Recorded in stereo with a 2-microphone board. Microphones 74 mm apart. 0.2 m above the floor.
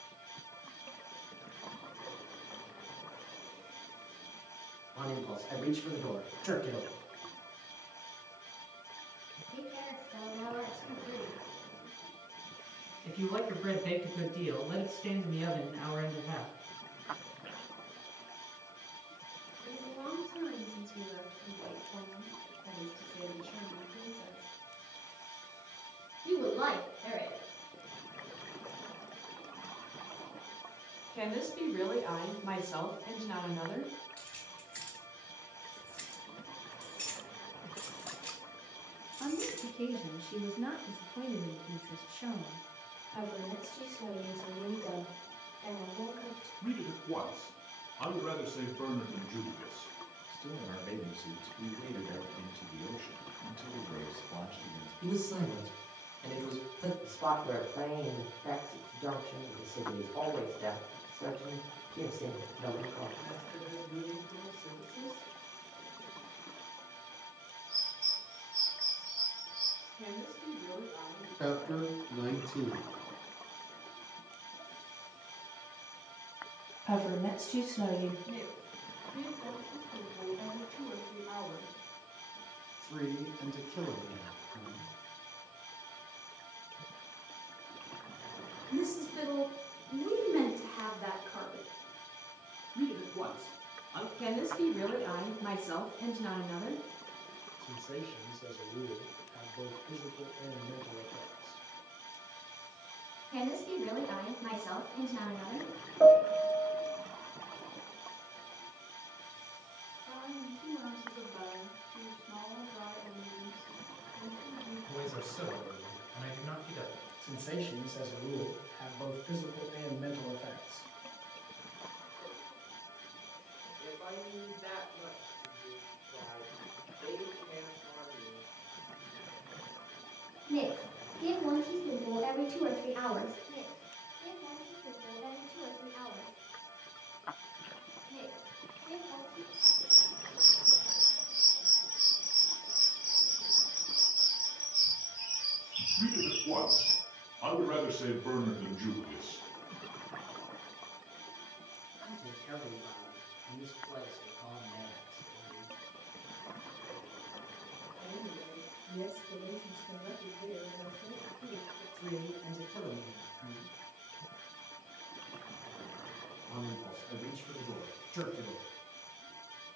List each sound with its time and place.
5.0 s a man speaking: 20° right (ahead or behind), 1.5 m; by 6.9 s 15° left (ahead or behind), 1.5 m
9.5 s a woman speaking: 50° right (ahead or behind), 2.5 m
13.0 s a man speaking: 5° right (ahead or behind), 2.5 m
19.6 s a woman speaking: 10° left (ahead or behind), 1.0 m
26.2 s a woman speaking: 45° right (ahead or behind), 2.5 m
31.1 s a woman speaking: 15° left (ahead or behind), 1.1 m
34.2 s keys jangling: 15° left (ahead or behind), 0.9 m
39.2 s a woman speaking: 15° right (ahead or behind), 1.0 m
43.1 s a woman speaking: 5° right (ahead or behind), 1.4 m
46.6 s a man speaking: 20° left (ahead or behind), 1.5 m
50.3 s a man speaking: 25° right (ahead or behind), 1.1 m
55.0 s a man speaking: 20° right (ahead or behind), 2 m
57.0 s a woman speaking: 30° right (ahead or behind), 1.7 m
63.2 s a man speaking: centre (ahead or behind), 1.9 m
67.7 s a bird: 40° right (ahead or behind), 1.4 m
70.0 s a woman speaking: 35° right (ahead or behind), 1.9 m
71.4 s a man speaking: centre (ahead or behind), 1.0 m
76.8 s a woman speaking: 25° left (ahead or behind), 1.2 m
78.3 s a woman speaking: 25° right (ahead or behind), 1.3 m
82.8 s a man speaking: 5° right (ahead or behind), 1.0 m
88.7 s a woman speaking: 55° right (ahead or behind), 2 m
92.8 s a man speaking: 45° right (ahead or behind), 2 m
94.2 s a woman speaking: 15° left (ahead or behind), 1.8 m
97.6 s a man speaking: centre (ahead or behind), 1.1 m
103.3 s a woman speaking: centre (ahead or behind), 1.9 m
106.0 s a piano: 5° right (ahead or behind), 0.8 m
110.1 s a woman speaking: 45° right (ahead or behind), 1.9 m
114.9 s a man speaking: centre (ahead or behind), 2 m
117.2 s a man speaking: 15° left (ahead or behind), 1.0 m
123.8 s a woman speaking: 30° right (ahead or behind), 2 m
130.5 s a woman speaking: 5° right (ahead or behind), 1.4 m
133.5 s a woman speaking: 25° right (ahead or behind), 1.8 m
138.1 s a woman speaking: 5° left (ahead or behind), 1.5 m
139.5 s a bird: 20° right (ahead or behind), 1.4 m
146.0 s a man speaking: 20° right (ahead or behind), 1.2 m
152.0 s a man speaking: 5° right (ahead or behind), 2 m
158.0 s a woman speaking: 55° right (ahead or behind), 1.8 m
161.9 s a man speaking: 15° left (ahead or behind), 1.0 m
166.5 s a man speaking: 5° left (ahead or behind), 1.8 m